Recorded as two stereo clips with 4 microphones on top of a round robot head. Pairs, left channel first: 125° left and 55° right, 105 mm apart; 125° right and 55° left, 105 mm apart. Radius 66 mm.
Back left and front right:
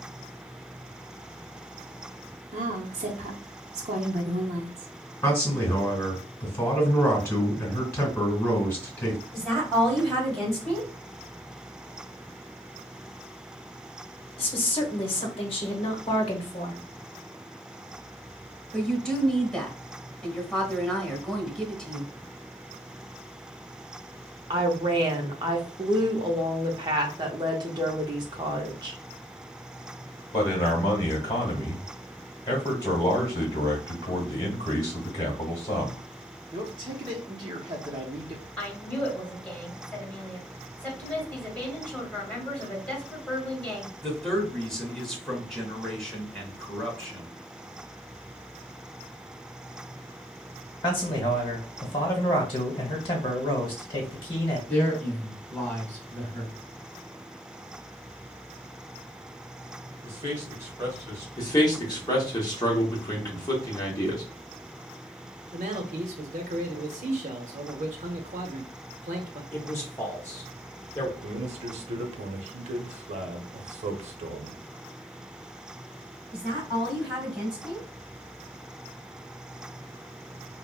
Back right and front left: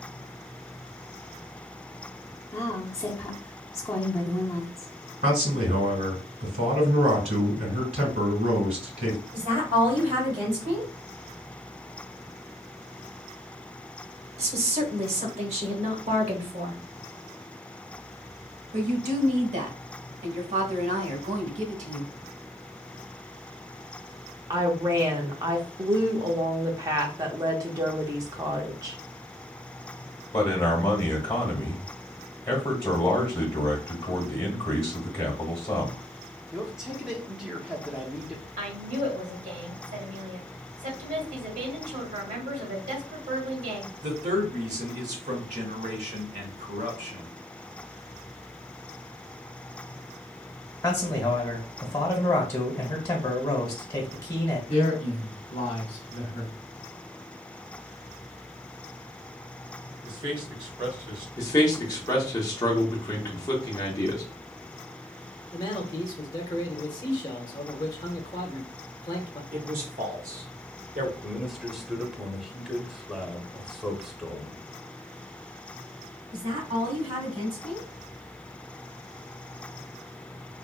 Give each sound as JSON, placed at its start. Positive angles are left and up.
{"t": 2.5, "sound": "a woman speaking", "azimuth_deg": -65, "distance_m": 0.6}
{"t": 5.2, "sound": "a man speaking", "azimuth_deg": 50, "distance_m": 2.0}
{"t": 9.3, "sound": "a woman speaking", "azimuth_deg": 45, "distance_m": 2.0}
{"t": 14.4, "sound": "a woman speaking", "azimuth_deg": 85, "distance_m": 0.9}
{"t": 18.7, "sound": "a woman speaking", "azimuth_deg": 45, "distance_m": 0.9}
{"t": 24.5, "sound": "a woman speaking", "azimuth_deg": -5, "distance_m": 0.6}
{"t": 30.3, "sound": "a man speaking", "azimuth_deg": 170, "distance_m": 1.1}
{"t": 36.5, "sound": "a man speaking", "azimuth_deg": -25, "distance_m": 0.7}
{"t": 38.6, "sound": "a woman speaking", "azimuth_deg": 45, "distance_m": 1.5}
{"t": 44.0, "sound": "a man speaking", "azimuth_deg": 40, "distance_m": 1.3}
{"t": 50.8, "sound": "a man speaking", "azimuth_deg": 170, "distance_m": 1.2}
{"t": 54.7, "sound": "a man speaking", "azimuth_deg": -160, "distance_m": 1.2}
{"t": 60.0, "sound": "a man speaking", "azimuth_deg": 10, "distance_m": 1.3}
{"t": 61.4, "sound": "a man speaking", "azimuth_deg": 180, "distance_m": 0.8}
{"t": 65.5, "sound": "a man speaking", "azimuth_deg": -70, "distance_m": 0.7}
{"t": 69.5, "sound": "a man speaking", "azimuth_deg": 60, "distance_m": 0.9}
{"t": 71.2, "sound": "a man speaking", "azimuth_deg": -30, "distance_m": 0.6}
{"t": 76.3, "sound": "a woman speaking", "azimuth_deg": 25, "distance_m": 2.0}